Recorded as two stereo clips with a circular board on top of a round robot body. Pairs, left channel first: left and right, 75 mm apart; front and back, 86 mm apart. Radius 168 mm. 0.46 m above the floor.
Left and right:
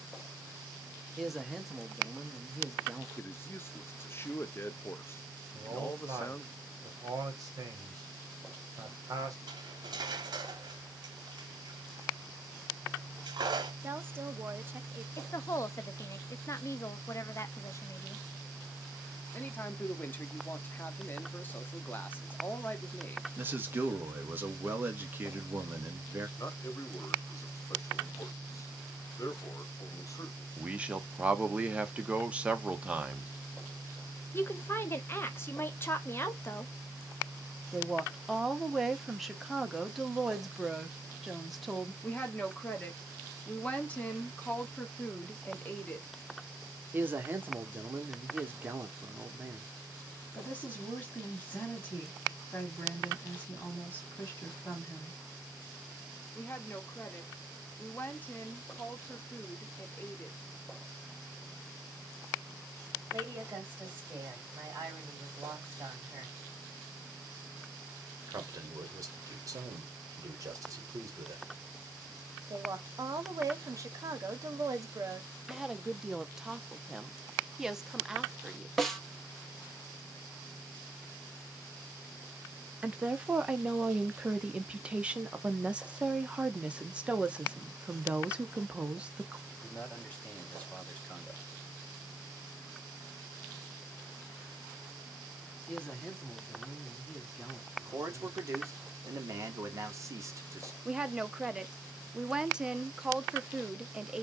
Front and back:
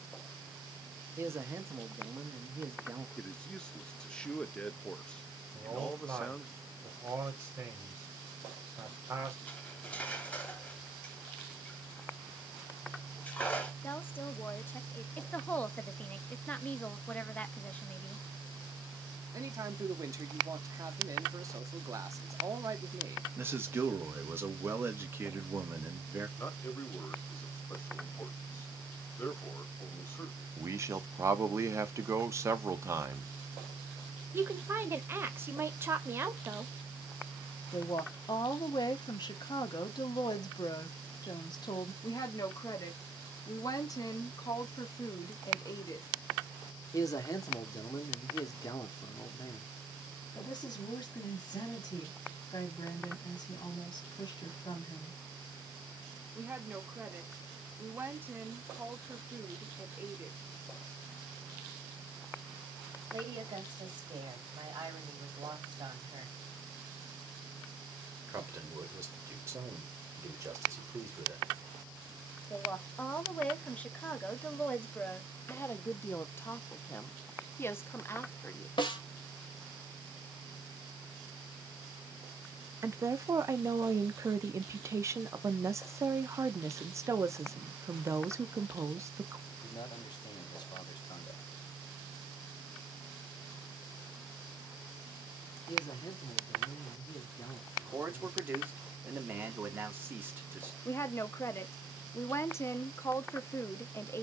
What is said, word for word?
He is a handsome old gentleman, and he is gallant. It is useless to shoe a dead horse. The all the sound with all its things has passed. Del Stillwater checked it. It's the hole, said the Phoenix. It's not measles, whatever that possession may be. Anytime through the winter you want to have him in for a social glass, it's all right with me. Missus Gilroy was a well-educated woman and very... Not every word is of special importance. Therefore, almost certainly... We shall probably have to go several times. You can find an axe. You might chop me out, though. They walked all the way from Chicago to Lloydsboro, Jones told. We had no credit. We went in, called for food, and ate it. He is a handsome old gentleman, and he is gallant for an old man. But this is worse than insanity, cried Brandon as he almost pushed her from him. We had no credit. We went in, called for food, and ate it. Lady Augusta stared. My irony was lost on her. Compton Wood was the Duke's own. He did just as he pleased with it. They walked all the way from Chicago to Lloydsboro. I had a good deal of talk with him. He has come after you. And therefore I know I incur the imputation of unnecessary hardness and stoicism from those who compose the... Did not understand his father's conduct. He is a handsome old gentleman, and he is gallant. Cords were produced, and the man who had now ceased to... We had no credit. We went in, called for food, and ate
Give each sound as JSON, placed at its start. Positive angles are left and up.
{"t": 1.2, "sound": "a man speaking", "azimuth_deg": -175, "distance_m": 1.2}
{"t": 3.2, "sound": "a man speaking", "azimuth_deg": 70, "distance_m": 0.8}
{"t": 5.5, "sound": "a man speaking", "azimuth_deg": -120, "distance_m": 2.0}
{"t": 9.5, "sound": "cutlery clinking", "azimuth_deg": -75, "distance_m": 1.3}
{"t": 13.8, "sound": "a woman speaking", "azimuth_deg": -50, "distance_m": 0.9}
{"t": 15.2, "sound": "a woman speaking", "azimuth_deg": 65, "distance_m": 0.9}
{"t": 19.3, "sound": "a man speaking", "azimuth_deg": 145, "distance_m": 1.0}
{"t": 23.4, "sound": "a man speaking", "azimuth_deg": -135, "distance_m": 1.5}
{"t": 26.4, "sound": "a man speaking", "azimuth_deg": 55, "distance_m": 1.9}
{"t": 30.6, "sound": "a man speaking", "azimuth_deg": -150, "distance_m": 1.2}
{"t": 34.3, "sound": "a woman speaking", "azimuth_deg": 130, "distance_m": 1.3}
{"t": 37.7, "sound": "a woman speaking", "azimuth_deg": 0, "distance_m": 1.3}
{"t": 42.0, "sound": "a woman speaking", "azimuth_deg": 25, "distance_m": 1.5}
{"t": 46.9, "sound": "a man speaking", "azimuth_deg": -30, "distance_m": 1.4}
{"t": 50.3, "sound": "a woman speaking", "azimuth_deg": 25, "distance_m": 2.5}
{"t": 56.4, "sound": "a woman speaking", "azimuth_deg": 135, "distance_m": 1.3}
{"t": 63.1, "sound": "a woman speaking", "azimuth_deg": -145, "distance_m": 2.5}
{"t": 68.3, "sound": "a man speaking", "azimuth_deg": -125, "distance_m": 2.0}
{"t": 72.5, "sound": "a woman speaking", "azimuth_deg": -70, "distance_m": 1.5}
{"t": 75.5, "sound": "a woman speaking", "azimuth_deg": -15, "distance_m": 0.9}
{"t": 78.8, "sound": "a snare drum", "azimuth_deg": 5, "distance_m": 1.3}
{"t": 82.8, "sound": "a woman speaking", "azimuth_deg": -155, "distance_m": 0.9}
{"t": 89.5, "sound": "a man speaking", "azimuth_deg": 20, "distance_m": 2.0}
{"t": 95.7, "sound": "a man speaking", "azimuth_deg": 15, "distance_m": 2.5}
{"t": 97.8, "sound": "a man speaking", "azimuth_deg": -120, "distance_m": 1.7}
{"t": 100.8, "sound": "a woman speaking", "azimuth_deg": -20, "distance_m": 0.8}